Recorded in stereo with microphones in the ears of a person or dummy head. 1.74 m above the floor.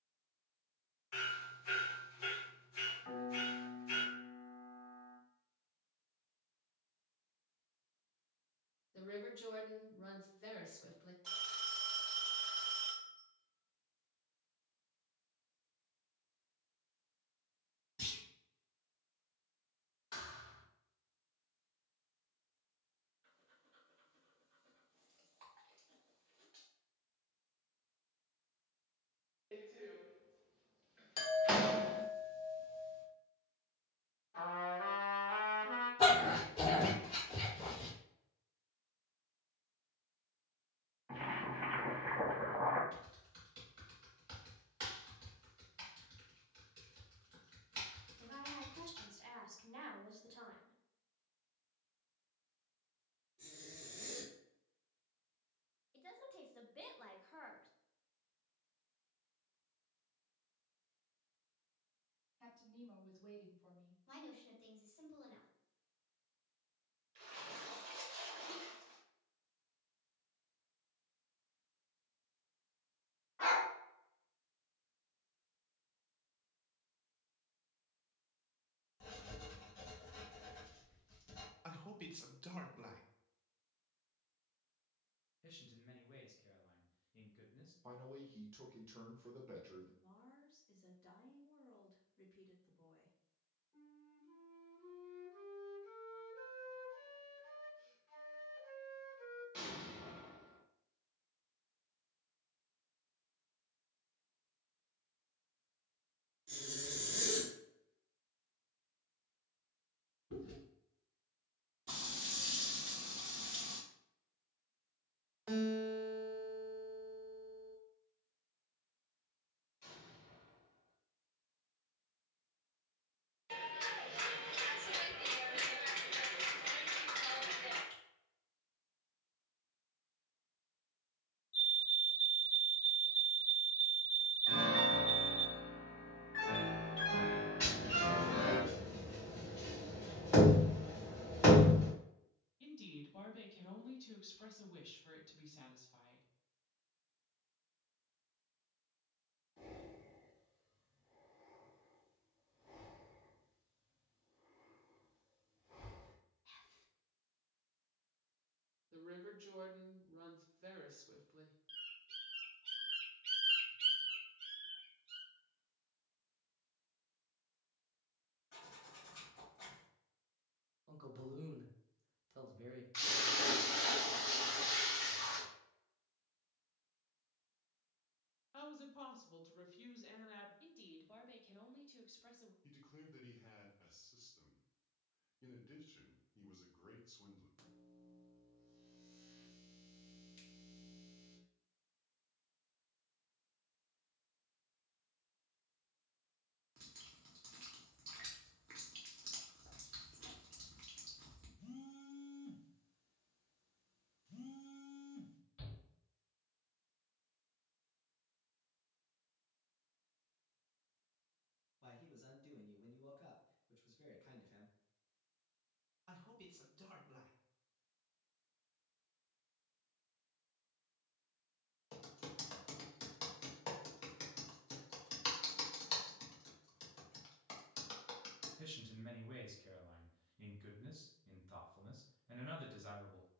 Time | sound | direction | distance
1.1 | hammering | 50° left (ahead or behind) | 1.1 m
3.0 | a piano | 50° left (ahead or behind) | 1.6 m
8.9 | a woman speaking | 60° left (ahead or behind) | 1.4 m
11.2 | a phone ringing | 5° right (ahead or behind) | 0.6 m
18.0 | a clunk | 5° left (ahead or behind) | 1.5 m
20.1 | a thud | 25° left (ahead or behind) | 1.3 m
23.2 | breathing | 35° right (ahead or behind) | 0.8 m
29.5 | a door slam | 5° right (ahead or behind) | 0.6 m
31.2 | a chime | 50° left (ahead or behind) | 0.9 m
34.3 | a trumpet | 45° left (ahead or behind) | 1.5 m
36.0 | a dog barking | 35° left (ahead or behind) | 1.6 m
41.1 | boiling | 10° right (ahead or behind) | 1.2 m
42.9 | typing on a keyboard | 25° right (ahead or behind) | 0.9 m
48.2 | a woman speaking | 55° right (ahead or behind) | 0.7 m
53.4 | a zipper | 20° right (ahead or behind) | 0.7 m
55.9 | a woman speaking | 5° left (ahead or behind) | 0.6 m
62.4 | a woman speaking | 5° right (ahead or behind) | 0.9 m
64.1 | a woman speaking | 55° left (ahead or behind) | 1.3 m
67.2 | a splash | 40° right (ahead or behind) | 0.8 m
73.4 | a dog barking | 10° left (ahead or behind) | 1.2 m
79.0 | writing | 55° left (ahead or behind) | 0.9 m
81.6 | a man speaking | 10° right (ahead or behind) | 0.5 m
85.4 | a man speaking | 50° left (ahead or behind) | 0.6 m
87.8 | a man speaking | 15° right (ahead or behind) | 0.5 m
90.0 | a woman speaking | 40° left (ahead or behind) | 1.1 m
93.7 | a flute | centre (ahead or behind) | 1.2 m
99.5 | an explosion | 10° right (ahead or behind) | 0.9 m
106.5 | a zipper | 25° right (ahead or behind) | 0.8 m
110.3 | chewing | 30° left (ahead or behind) | 2.0 m
111.9 | frying | 20° right (ahead or behind) | 1.4 m
115.5 | a guitar | 10° right (ahead or behind) | 0.6 m
119.8 | an explosion | 40° left (ahead or behind) | 1.9 m
123.5 | a clap | 35° right (ahead or behind) | 1.0 m
127.9 | a finger snap | 55° left (ahead or behind) | 1.4 m
131.5 | a fire alarm | 65° left (ahead or behind) | 1.3 m
134.5 | a piano | 40° left (ahead or behind) | 1.8 m
137.6 | tapping | 10° left (ahead or behind) | 1.5 m
142.6 | a woman speaking | 35° left (ahead or behind) | 1.2 m
149.6 | breathing | 35° left (ahead or behind) | 1.6 m
156.4 | whispering | 60° left (ahead or behind) | 0.7 m
158.9 | a woman speaking | 40° right (ahead or behind) | 0.6 m
161.7 | a bird | 35° right (ahead or behind) | 0.5 m
168.5 | a zipper | 40° left (ahead or behind) | 1.2 m
170.9 | a man speaking | 50° right (ahead or behind) | 0.6 m
172.9 | a splash | 20° left (ahead or behind) | 1.7 m
178.5 | a woman speaking | 40° left (ahead or behind) | 0.6 m
180.6 | a woman speaking | 10° left (ahead or behind) | 0.7 m
182.6 | a man speaking | 15° left (ahead or behind) | 0.6 m
187.6 | a microwave | 50° right (ahead or behind) | 0.7 m
190.4 | a finger snap | 45° left (ahead or behind) | 1.5 m
196.8 | dripping | 40° right (ahead or behind) | 0.5 m
201.6 | a phone buzzing | 50° left (ahead or behind) | 0.6 m
205.6 | a shout | 75° left (ahead or behind) | 1.5 m
211.8 | a man speaking | 50° left (ahead or behind) | 1.5 m
216.1 | a man speaking | 15° right (ahead or behind) | 1.0 m
221.9 | typing on a keyboard | 35° left (ahead or behind) | 0.7 m
228.6 | a man speaking | 50° right (ahead or behind) | 0.9 m